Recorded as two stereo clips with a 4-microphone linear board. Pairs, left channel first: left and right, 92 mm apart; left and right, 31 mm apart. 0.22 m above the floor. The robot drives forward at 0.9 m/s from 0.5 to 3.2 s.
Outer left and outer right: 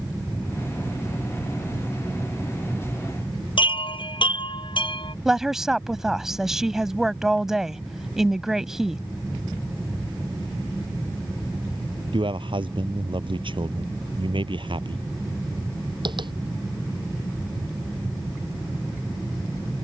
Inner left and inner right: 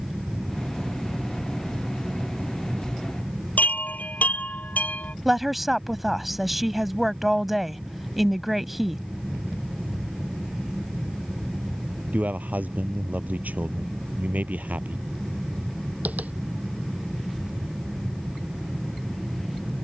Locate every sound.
3.6 s a chime: 75° left (ahead or behind)
5.2 s a woman speaking: 5° right (ahead or behind)
12.1 s a man speaking: 75° right (ahead or behind)
16.1 s tapping: 65° right (ahead or behind)